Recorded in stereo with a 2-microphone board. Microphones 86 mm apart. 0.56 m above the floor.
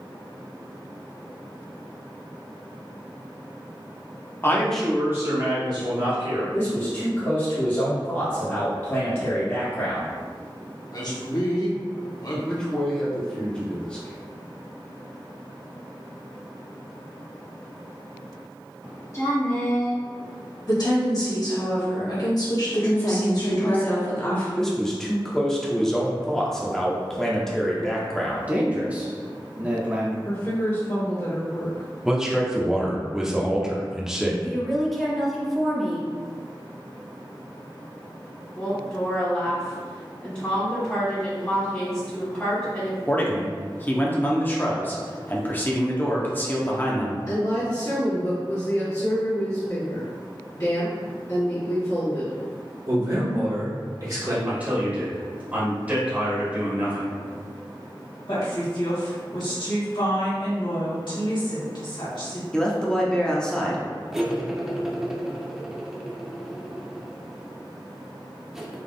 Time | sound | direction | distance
4.4 | a man speaking | 30° left (ahead or behind) | 0.7 m
6.5 | a man speaking | 25° left (ahead or behind) | 1.4 m
10.9 | a man speaking | 50° left (ahead or behind) | 1.0 m
12.4 | a man speaking | 10° left (ahead or behind) | 0.7 m
19.1 | a woman speaking | 35° left (ahead or behind) | 1.4 m
20.7 | a woman speaking | 50° left (ahead or behind) | 1.3 m
22.9 | a woman speaking | 20° left (ahead or behind) | 0.7 m
24.6 | a man speaking | 5° left (ahead or behind) | 0.7 m
28.5 | a man speaking | 20° right (ahead or behind) | 0.7 m
30.2 | a woman speaking | 40° left (ahead or behind) | 2.0 m
32.0 | a man speaking | 5° right (ahead or behind) | 0.7 m
34.4 | a woman speaking | centre (ahead or behind) | 0.9 m
38.5 | a woman speaking | 20° left (ahead or behind) | 1.1 m
43.1 | a man speaking | 20° left (ahead or behind) | 0.6 m
47.3 | a woman speaking | 40° left (ahead or behind) | 1.7 m
52.9 | a man speaking | 45° right (ahead or behind) | 1.6 m
54.5 | a man speaking | 20° right (ahead or behind) | 2.0 m
58.3 | a woman speaking | 65° left (ahead or behind) | 1.8 m
62.5 | a man speaking | 10° left (ahead or behind) | 0.6 m
64.1 | cutlery clinking | 5° right (ahead or behind) | 0.7 m